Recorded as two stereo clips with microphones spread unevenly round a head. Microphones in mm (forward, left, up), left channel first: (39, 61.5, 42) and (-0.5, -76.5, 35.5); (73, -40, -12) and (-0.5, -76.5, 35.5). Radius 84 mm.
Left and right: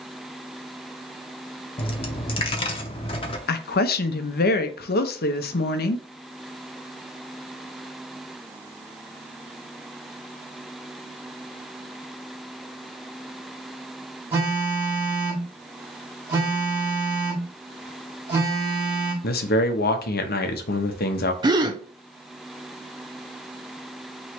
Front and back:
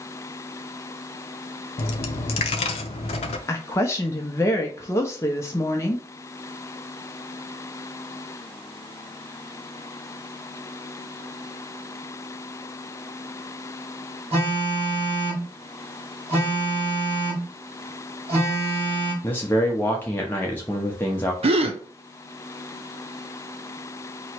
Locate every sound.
1.8 s a dropped coin: 50° left, 0.6 m
3.5 s a woman speaking: 75° left, 0.7 m
14.3 s a phone buzzing: 175° left, 2.5 m
19.2 s a man speaking: 90° left, 0.8 m
21.4 s a gasp: 145° right, 0.7 m